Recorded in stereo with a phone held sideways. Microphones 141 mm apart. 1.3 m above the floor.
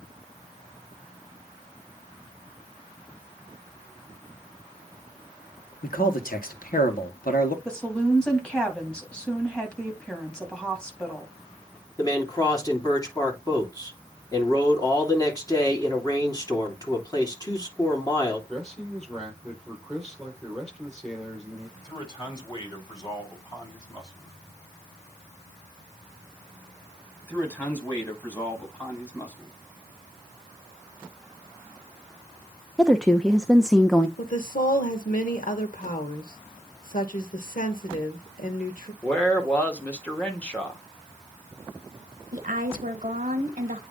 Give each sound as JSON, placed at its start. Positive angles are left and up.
{"t": 5.8, "sound": "a man speaking", "side_deg": 75, "distance_m": 1.9}
{"t": 7.7, "sound": "a woman speaking", "side_deg": 5, "distance_m": 3.0}
{"t": 12.0, "sound": "a man speaking", "side_deg": 25, "distance_m": 3.0}
{"t": 18.5, "sound": "a man speaking", "side_deg": 5, "distance_m": 5.0}
{"t": 21.8, "sound": "a man speaking", "side_deg": 30, "distance_m": 6.5}
{"t": 27.2, "sound": "a man speaking", "side_deg": 15, "distance_m": 5.5}
{"t": 32.8, "sound": "a woman speaking", "side_deg": 5, "distance_m": 0.7}
{"t": 34.2, "sound": "a woman speaking", "side_deg": 65, "distance_m": 1.7}
{"t": 39.0, "sound": "a man speaking", "side_deg": 10, "distance_m": 1.9}
{"t": 42.3, "sound": "a woman speaking", "side_deg": -70, "distance_m": 1.0}